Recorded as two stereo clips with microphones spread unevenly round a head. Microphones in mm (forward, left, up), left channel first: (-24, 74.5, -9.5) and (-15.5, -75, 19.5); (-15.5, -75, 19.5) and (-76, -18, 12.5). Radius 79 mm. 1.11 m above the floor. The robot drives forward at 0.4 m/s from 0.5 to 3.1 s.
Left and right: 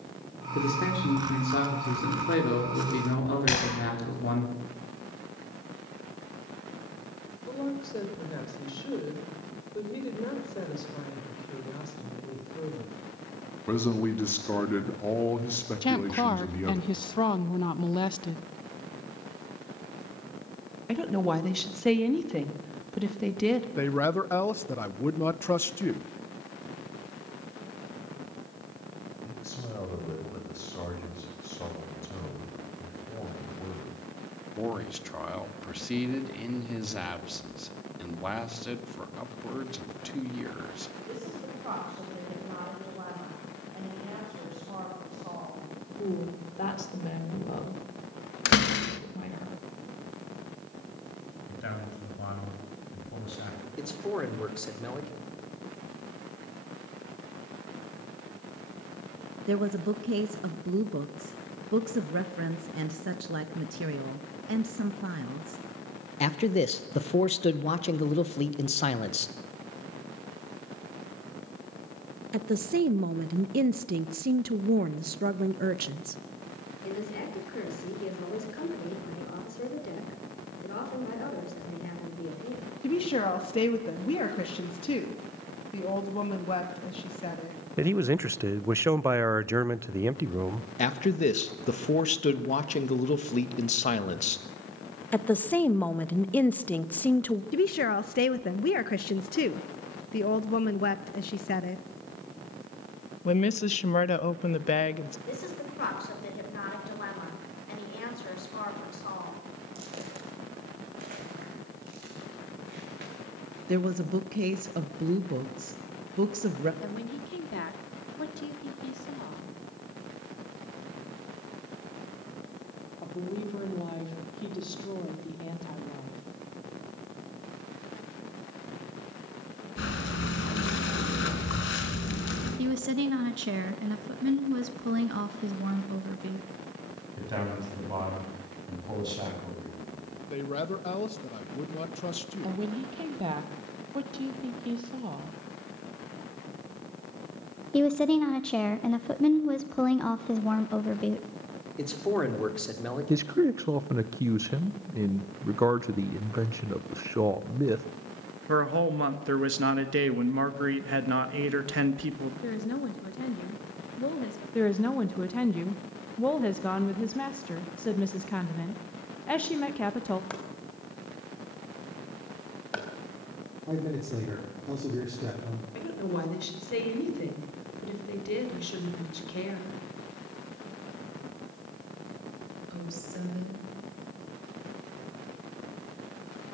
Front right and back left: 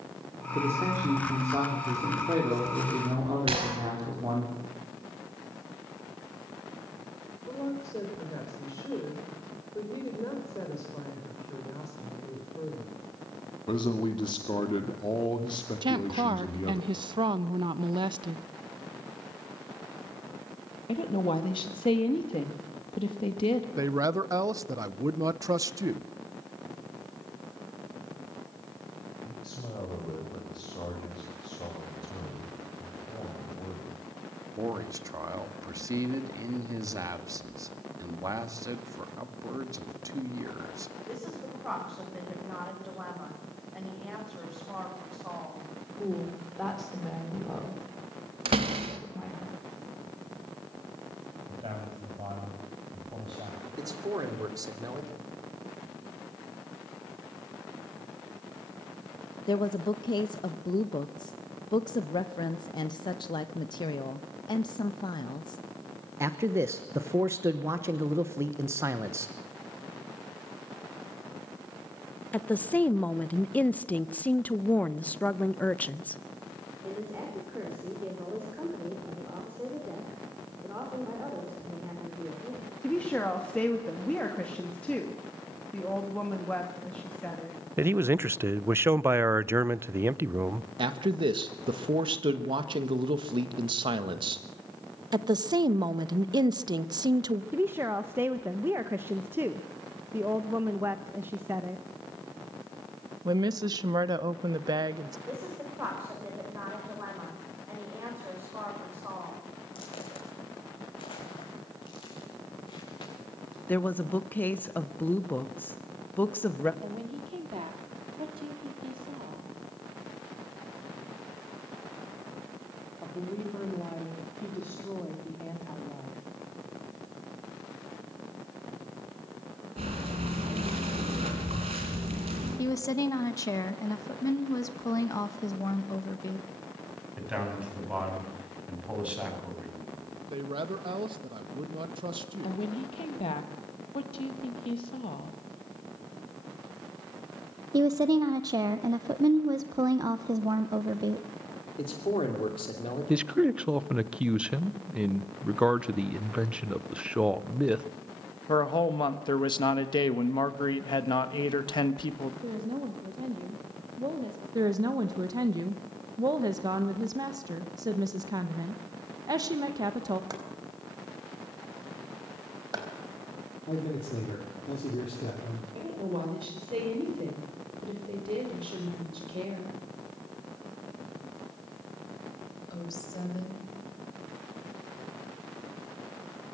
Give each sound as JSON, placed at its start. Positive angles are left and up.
{"t": 0.6, "sound": "a man speaking", "azimuth_deg": 60, "distance_m": 4.0}
{"t": 3.5, "sound": "a clap", "azimuth_deg": 135, "distance_m": 5.5}
{"t": 7.5, "sound": "a woman speaking", "azimuth_deg": 25, "distance_m": 4.0}
{"t": 13.7, "sound": "a man speaking", "azimuth_deg": 15, "distance_m": 2.0}
{"t": 15.8, "sound": "a woman speaking", "azimuth_deg": 145, "distance_m": 1.0}
{"t": 20.9, "sound": "a woman speaking", "azimuth_deg": 5, "distance_m": 1.8}
{"t": 23.8, "sound": "a man speaking", "azimuth_deg": 150, "distance_m": 0.8}
{"t": 29.2, "sound": "a man speaking", "azimuth_deg": 20, "distance_m": 5.5}
{"t": 34.6, "sound": "a man speaking", "azimuth_deg": -175, "distance_m": 2.0}
{"t": 41.1, "sound": "a woman speaking", "azimuth_deg": -150, "distance_m": 7.0}
{"t": 46.0, "sound": "a woman speaking", "azimuth_deg": 45, "distance_m": 3.5}
{"t": 48.5, "sound": "a door slam", "azimuth_deg": 100, "distance_m": 1.2}
{"t": 51.5, "sound": "a man speaking", "azimuth_deg": 80, "distance_m": 7.5}
{"t": 53.8, "sound": "a man speaking", "azimuth_deg": 175, "distance_m": 3.5}
{"t": 59.5, "sound": "a woman speaking", "azimuth_deg": -75, "distance_m": 0.8}
{"t": 66.2, "sound": "a man speaking", "azimuth_deg": 90, "distance_m": 1.0}
{"t": 72.3, "sound": "a woman speaking", "azimuth_deg": -115, "distance_m": 0.6}
{"t": 76.8, "sound": "a woman speaking", "azimuth_deg": 60, "distance_m": 4.0}
{"t": 82.8, "sound": "a woman speaking", "azimuth_deg": 40, "distance_m": 2.0}
{"t": 87.8, "sound": "a man speaking", "azimuth_deg": -165, "distance_m": 0.5}
{"t": 90.8, "sound": "a man speaking", "azimuth_deg": 125, "distance_m": 1.5}
{"t": 95.1, "sound": "a woman speaking", "azimuth_deg": 170, "distance_m": 1.0}
{"t": 97.5, "sound": "a woman speaking", "azimuth_deg": 65, "distance_m": 0.7}
{"t": 103.2, "sound": "a woman speaking", "azimuth_deg": 110, "distance_m": 0.7}
{"t": 105.3, "sound": "a woman speaking", "azimuth_deg": 60, "distance_m": 5.5}
{"t": 109.8, "sound": "footsteps", "azimuth_deg": -35, "distance_m": 3.5}
{"t": 113.7, "sound": "a woman speaking", "azimuth_deg": -110, "distance_m": 0.9}
{"t": 116.8, "sound": "a woman speaking", "azimuth_deg": 95, "distance_m": 2.0}
{"t": 123.0, "sound": "a woman speaking", "azimuth_deg": 35, "distance_m": 3.0}
{"t": 129.8, "sound": "breathing", "azimuth_deg": 95, "distance_m": 3.0}
{"t": 132.6, "sound": "a woman speaking", "azimuth_deg": -90, "distance_m": 1.3}
{"t": 137.2, "sound": "a man speaking", "azimuth_deg": -150, "distance_m": 9.0}
{"t": 140.3, "sound": "a man speaking", "azimuth_deg": 135, "distance_m": 1.3}
{"t": 142.4, "sound": "a woman speaking", "azimuth_deg": -25, "distance_m": 1.8}
{"t": 147.7, "sound": "a woman speaking", "azimuth_deg": 170, "distance_m": 0.7}
{"t": 151.8, "sound": "a man speaking", "azimuth_deg": 10, "distance_m": 2.5}
{"t": 153.1, "sound": "a man speaking", "azimuth_deg": -160, "distance_m": 0.7}
{"t": 158.5, "sound": "a man speaking", "azimuth_deg": -70, "distance_m": 1.5}
{"t": 162.4, "sound": "a woman speaking", "azimuth_deg": 90, "distance_m": 1.6}
{"t": 164.6, "sound": "a woman speaking", "azimuth_deg": 170, "distance_m": 1.3}
{"t": 170.3, "sound": "chopping", "azimuth_deg": 175, "distance_m": 4.0}
{"t": 173.7, "sound": "a man speaking", "azimuth_deg": -15, "distance_m": 3.0}
{"t": 175.8, "sound": "a woman speaking", "azimuth_deg": 90, "distance_m": 5.0}
{"t": 182.7, "sound": "a woman speaking", "azimuth_deg": -80, "distance_m": 5.5}